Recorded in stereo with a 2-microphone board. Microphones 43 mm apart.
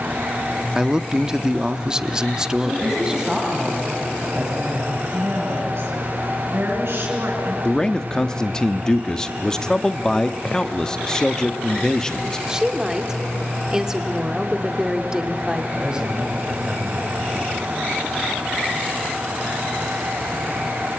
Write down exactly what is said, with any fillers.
I looked into the offices and storerooms. The reign of Constantine Ducas was troubled by countless Seljuk invasions. She might, answered Nora with a very dignified poise.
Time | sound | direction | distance
0.8 | a man speaking | 15° right (ahead or behind) | 0.9 m
2.6 | a woman speaking | 15° right (ahead or behind) | 5 m
5.1 | a woman speaking | 70° right (ahead or behind) | 7.5 m
7.7 | a man speaking | 20° left (ahead or behind) | 1.0 m
12.5 | a woman speaking | 10° right (ahead or behind) | 1.8 m
15.8 | a man speaking | 20° right (ahead or behind) | 4.5 m